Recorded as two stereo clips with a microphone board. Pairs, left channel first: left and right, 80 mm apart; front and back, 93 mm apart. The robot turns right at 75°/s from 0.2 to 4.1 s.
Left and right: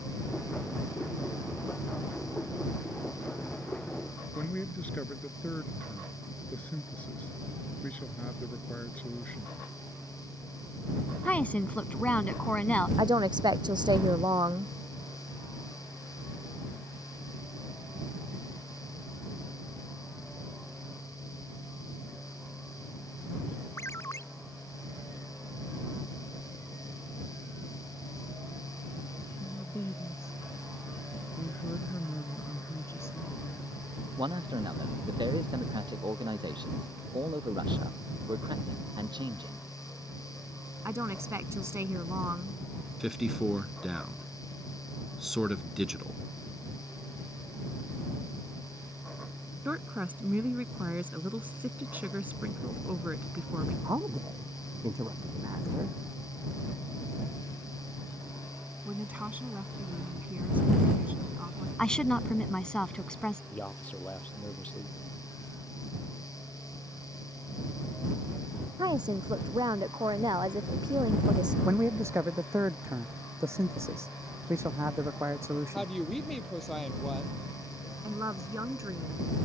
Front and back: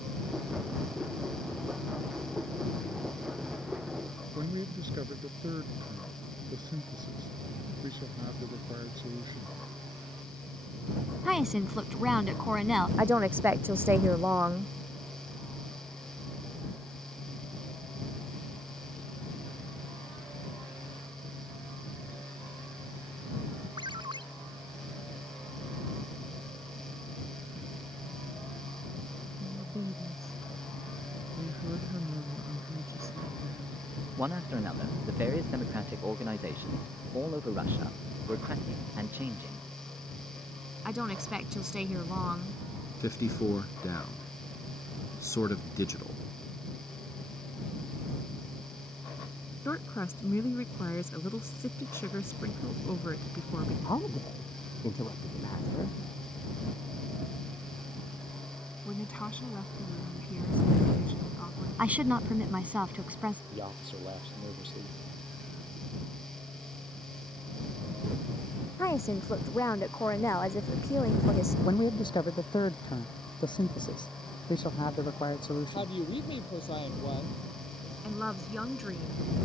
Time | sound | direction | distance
4.3 | a man speaking | 160° left | ?
11.2 | a woman speaking | 100° left | ?
13.0 | a woman speaking | 115° right | ?
23.8 | a ringtone | 145° left | ?
29.4 | a woman speaking | 135° left | ?
34.2 | a man speaking | 110° right | ?
40.9 | a woman speaking | 105° right | ?
43.0 | a man speaking | 5° right | ?
49.6 | a woman speaking | 40° right | ?
53.8 | a woman speaking | 45° right | ?
58.9 | a woman speaking | 55° right | ?
61.8 | a woman speaking | 145° left | ?
63.5 | a man speaking | 160° left | ?
68.8 | a woman speaking | 60° right | ?
71.7 | a man speaking | 35° right | ?
75.7 | a woman speaking | 5° left | ?
78.0 | a woman speaking | 95° right | ?